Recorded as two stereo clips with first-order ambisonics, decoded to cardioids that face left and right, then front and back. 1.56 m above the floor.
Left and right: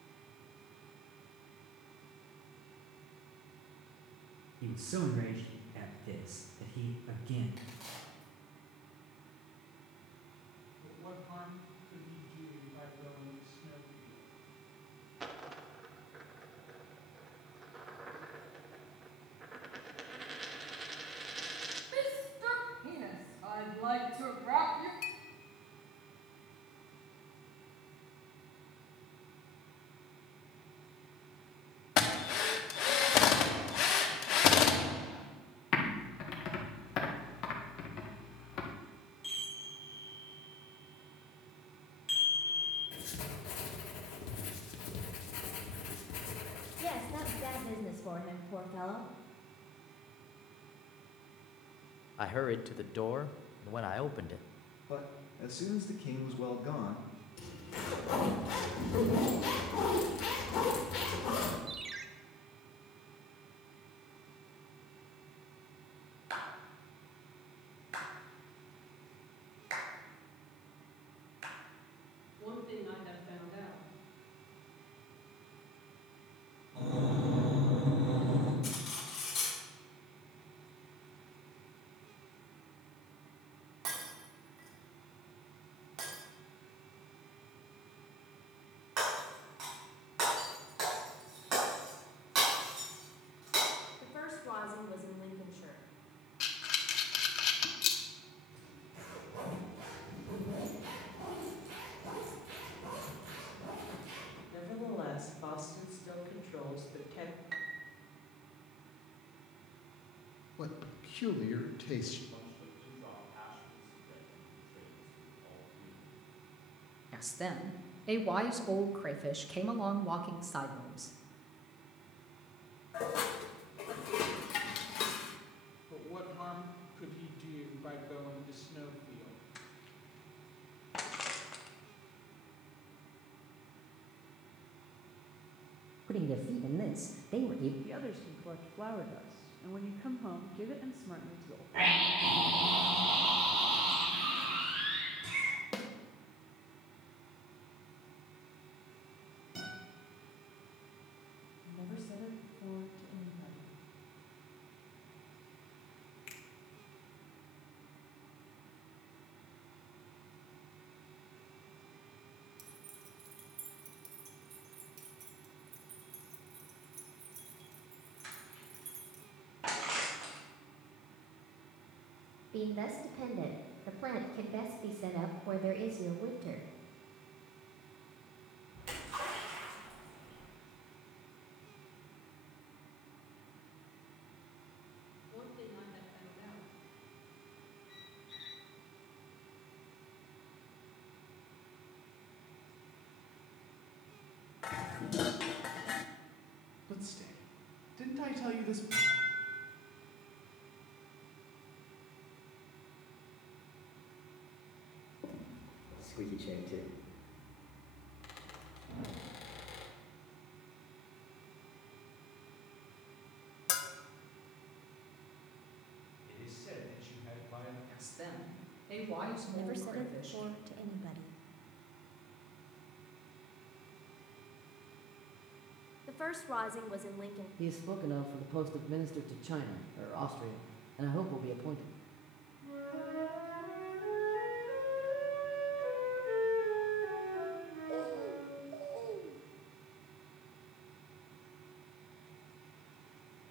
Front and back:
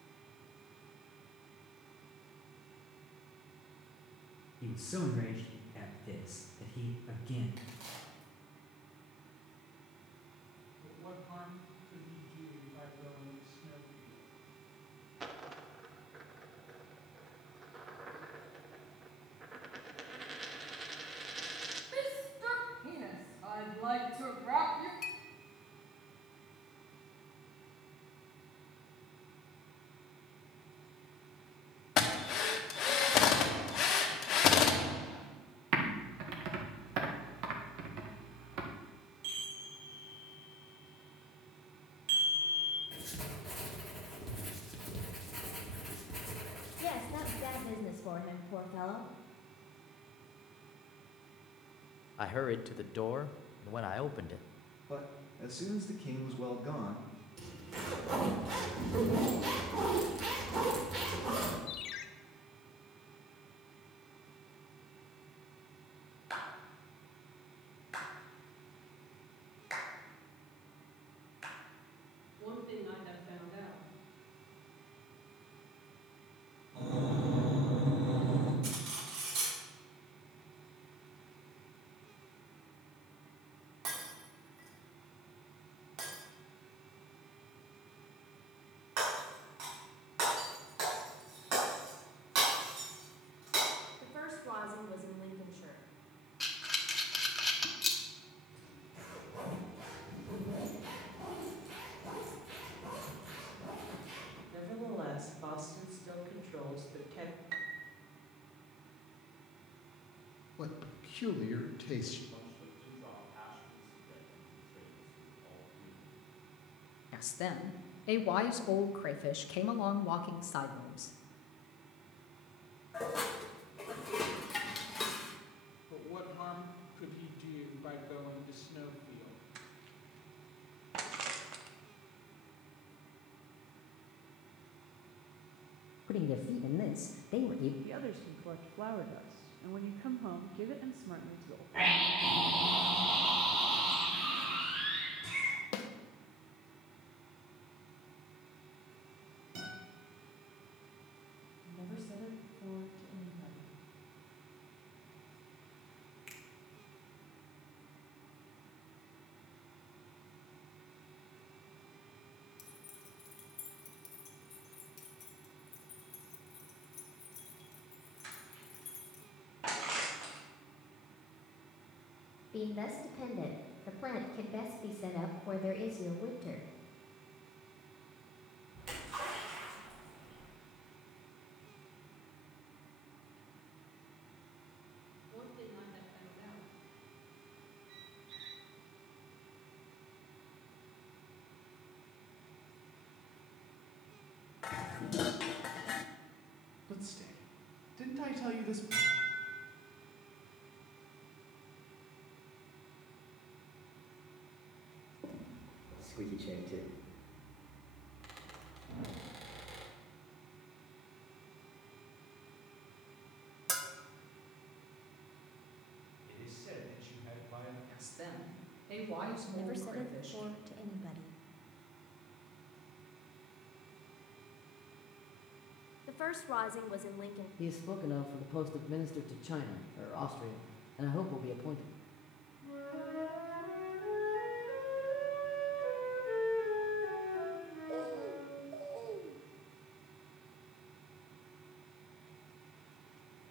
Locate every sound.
4.6 s a man speaking: 90° right, 1.2 m
7.6 s a crack: 160° right, 4.5 m
10.8 s a woman speaking: 120° right, 6.5 m
15.2 s a dropped coin: 140° right, 0.9 m
21.9 s a shout: 115° right, 1.2 m
25.0 s a clink: 60° left, 1.7 m
32.0 s a drill: 50° left, 1.5 m
35.7 s typing on a keyboard: 145° left, 1.7 m
39.2 s a chime: 175° right, 4.5 m
42.9 s writing: 100° left, 2.0 m
46.8 s a woman speaking: 15° left, 1.1 m
52.2 s a man speaking: 45° left, 0.6 m
54.9 s a man speaking: 100° left, 1.4 m
57.4 s a zipper: 125° left, 2.5 m
61.7 s a ringtone: 25° right, 0.6 m
66.3 s a clap: 100° right, 5 m
72.4 s a woman speaking: 155° right, 5.5 m
76.8 s breathing: 150° right, 3.5 m
78.6 s cutlery clinking: 155° left, 3.5 m
83.8 s breaking glass: 135° right, 2 m
89.0 s breaking glass: 145° right, 6 m
94.0 s a woman speaking: 130° left, 3.5 m
96.4 s breathing: 90° left, 1.3 m
98.5 s a zipper: 115° right, 6.5 m
104.5 s a woman speaking: 125° left, 3 m
107.5 s a piano: 160° right, 1.0 m
110.6 s a man speaking: 50° left, 1.4 m
112.3 s a man speaking: 110° right, 6 m
117.1 s a woman speaking: 10° right, 1.0 m
122.9 s dishes clattering: 75° left, 1.1 m
125.9 s a woman speaking: 15° left, 1.8 m
129.6 s crushing: 160° left, 1.2 m
136.1 s a man speaking: 25° right, 0.7 m
137.8 s a woman speaking: 175° right, 0.7 m
141.7 s a scream: 115° right, 5 m
145.7 s a snare drum: 10° left, 1.0 m
149.6 s a guitar: 165° right, 5 m
151.7 s a woman speaking: 85° left, 2 m
156.3 s a finger snap: 100° left, 1.5 m
162.6 s keys jangling: 50° right, 1.4 m
168.2 s crushing: 145° right, 4 m
172.5 s a woman speaking: 75° right, 1.2 m
178.8 s a splash: 125° right, 5.5 m
185.3 s a woman speaking: 130° left, 3.5 m
187.9 s a squeak: 155° left, 0.8 m
194.6 s dishes clattering: 45° left, 0.7 m
196.9 s a woman speaking: 125° right, 2.5 m
198.9 s dishes clattering: 135° right, 6 m
205.2 s a squeak: 115° left, 1.7 m
208.9 s a thud: 125° right, 5 m
213.7 s a bell: 110° left, 0.9 m
216.3 s a man speaking: 175° left, 4 m
217.9 s a woman speaking: 140° right, 3 m
219.5 s a woman speaking: 95° right, 0.9 m
226.1 s a woman speaking: 5° left, 0.8 m
227.6 s a man speaking: 55° right, 0.8 m
232.6 s a flute: 100° right, 5 m
237.9 s a bird: 125° right, 0.9 m